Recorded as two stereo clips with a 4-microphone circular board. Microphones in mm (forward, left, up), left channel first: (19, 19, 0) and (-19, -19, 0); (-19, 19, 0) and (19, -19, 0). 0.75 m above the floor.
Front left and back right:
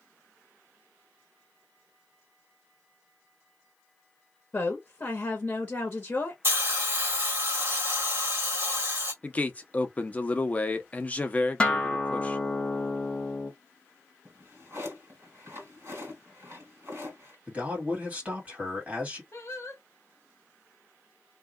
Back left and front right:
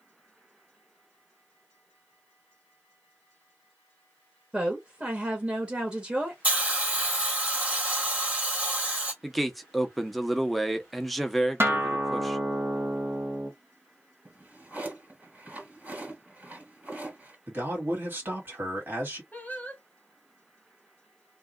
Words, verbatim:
Both, I have no doubt at your... The gate opened a little way, and Javert gave it a push. The god would have stopped her as she...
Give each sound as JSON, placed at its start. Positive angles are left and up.
{"t": 4.5, "sound": "a woman speaking", "azimuth_deg": 5, "distance_m": 0.9}
{"t": 6.4, "sound": "a hiss", "azimuth_deg": -105, "distance_m": 1.8}
{"t": 9.2, "sound": "a man speaking", "azimuth_deg": 50, "distance_m": 0.6}
{"t": 11.6, "sound": "a guitar", "azimuth_deg": -20, "distance_m": 1.2}
{"t": 14.2, "sound": "a drawer", "azimuth_deg": -105, "distance_m": 2.0}
{"t": 17.5, "sound": "a man speaking", "azimuth_deg": -80, "distance_m": 1.5}
{"t": 19.3, "sound": "singing", "azimuth_deg": 75, "distance_m": 0.9}